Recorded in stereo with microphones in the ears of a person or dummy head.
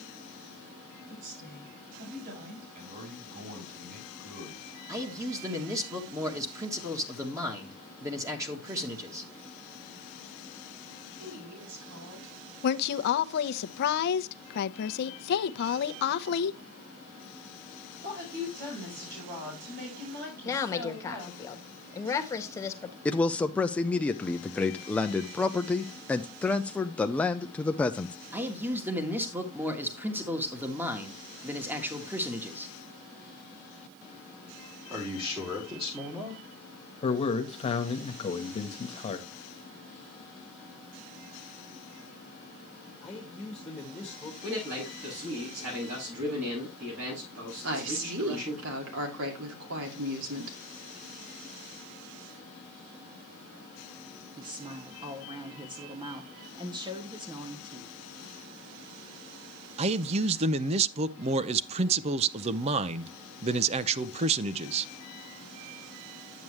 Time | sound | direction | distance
1.1 | a woman speaking | 55° right (ahead or behind) | 6 m
2.8 | a man speaking | 50° right (ahead or behind) | 4.5 m
4.9 | a man speaking | 20° right (ahead or behind) | 1.5 m
11.2 | a woman speaking | 80° right | 9 m
12.6 | a woman speaking | 55° left (ahead or behind) | 0.7 m
18.0 | a woman speaking | 50° right (ahead or behind) | 5.5 m
20.4 | a woman speaking | 15° left (ahead or behind) | 1.3 m
23.1 | a man speaking | 5° left (ahead or behind) | 0.6 m
28.3 | a man speaking | 15° right (ahead or behind) | 1.4 m
34.9 | a man speaking | 25° right (ahead or behind) | 3.5 m
37.0 | a man speaking | 30° left (ahead or behind) | 1.3 m
43.0 | a man speaking | 10° left (ahead or behind) | 1.6 m
44.4 | a man speaking | 75° right (ahead or behind) | 7.5 m
47.6 | a woman speaking | 70° right (ahead or behind) | 2 m
54.4 | a woman speaking | 20° right (ahead or behind) | 0.8 m
59.8 | a man speaking | 35° right (ahead or behind) | 0.6 m